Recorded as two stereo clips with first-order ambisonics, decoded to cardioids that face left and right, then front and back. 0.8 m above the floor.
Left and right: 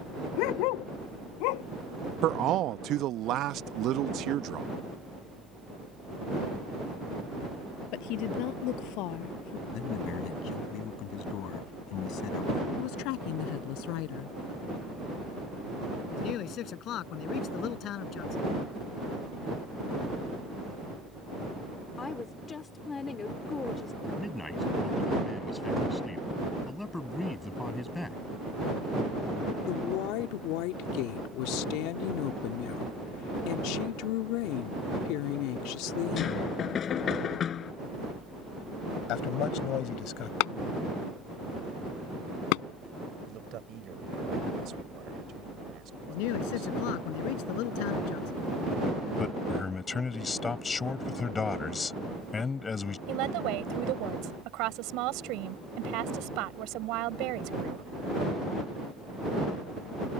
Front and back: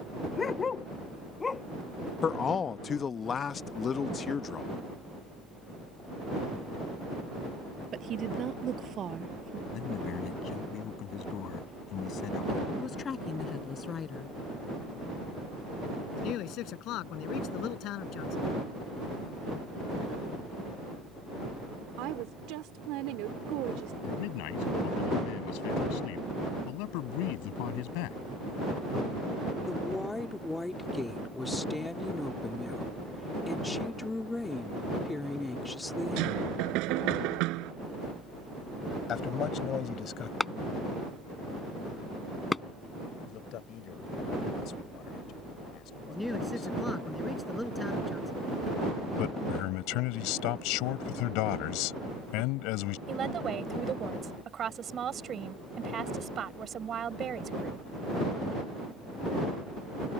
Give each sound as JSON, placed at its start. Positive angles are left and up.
{"t": 0.4, "sound": "a dog barking", "azimuth_deg": 70}
{"t": 2.2, "sound": "a man speaking", "azimuth_deg": -60}
{"t": 7.9, "sound": "a woman speaking", "azimuth_deg": 120}
{"t": 9.7, "sound": "a man speaking", "azimuth_deg": 50}
{"t": 12.8, "sound": "a woman speaking", "azimuth_deg": 65}
{"t": 16.1, "sound": "a man speaking", "azimuth_deg": 40}
{"t": 22.0, "sound": "a woman speaking", "azimuth_deg": 160}
{"t": 24.0, "sound": "a man speaking", "azimuth_deg": 5}
{"t": 29.7, "sound": "a woman speaking", "azimuth_deg": 80}
{"t": 36.2, "sound": "knocking", "azimuth_deg": 150}
{"t": 39.1, "sound": "a man speaking", "azimuth_deg": 55}
{"t": 40.4, "sound": "a clap", "azimuth_deg": 80}
{"t": 43.3, "sound": "a man speaking", "azimuth_deg": -45}
{"t": 46.1, "sound": "a man speaking", "azimuth_deg": 85}
{"t": 49.2, "sound": "a man speaking", "azimuth_deg": 20}
{"t": 53.1, "sound": "a woman speaking", "azimuth_deg": -120}